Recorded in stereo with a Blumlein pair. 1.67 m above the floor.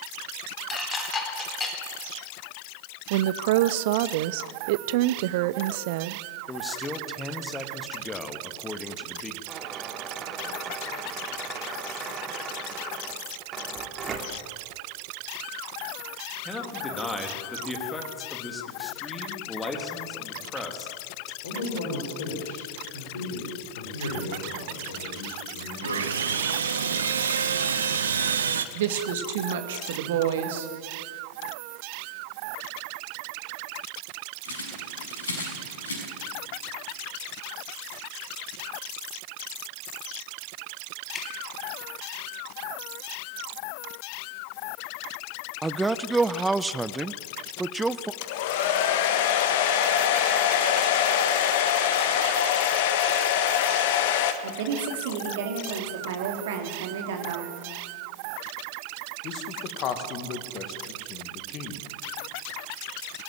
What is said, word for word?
When the crow saw this, it turned to her and said, "There was still ten seconds to go, according to the bee." It cannot be denied that the effects of this extreme license of the press This was too much for the boys. I've got to go house hunting, but you'll... Fo- I didn't succeed in getting a glimpse of my old friend, Henry Dunbar. This was the costume that best became the king.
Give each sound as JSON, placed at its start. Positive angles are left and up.
{"t": 0.7, "sound": "dishes clattering", "azimuth_deg": 20, "distance_m": 3.5}
{"t": 3.1, "sound": "a woman speaking", "azimuth_deg": -50, "distance_m": 0.8}
{"t": 6.5, "sound": "a man speaking", "azimuth_deg": 10, "distance_m": 2.0}
{"t": 9.5, "sound": "a squeak", "azimuth_deg": -25, "distance_m": 2.5}
{"t": 16.4, "sound": "a man speaking", "azimuth_deg": 10, "distance_m": 3.5}
{"t": 21.4, "sound": "a man speaking", "azimuth_deg": 60, "distance_m": 6.5}
{"t": 23.8, "sound": "a man speaking", "azimuth_deg": 65, "distance_m": 6.0}
{"t": 25.8, "sound": "sawing", "azimuth_deg": -65, "distance_m": 1.1}
{"t": 28.8, "sound": "a woman speaking", "azimuth_deg": -55, "distance_m": 2.5}
{"t": 34.5, "sound": "a bird", "azimuth_deg": 70, "distance_m": 6.0}
{"t": 41.1, "sound": "dripping", "azimuth_deg": 10, "distance_m": 2.5}
{"t": 45.6, "sound": "a man speaking", "azimuth_deg": -10, "distance_m": 0.8}
{"t": 48.2, "sound": "a hair dryer", "azimuth_deg": 50, "distance_m": 1.6}
{"t": 54.4, "sound": "a woman speaking", "azimuth_deg": -55, "distance_m": 3.5}
{"t": 59.2, "sound": "a man speaking", "azimuth_deg": 35, "distance_m": 2.5}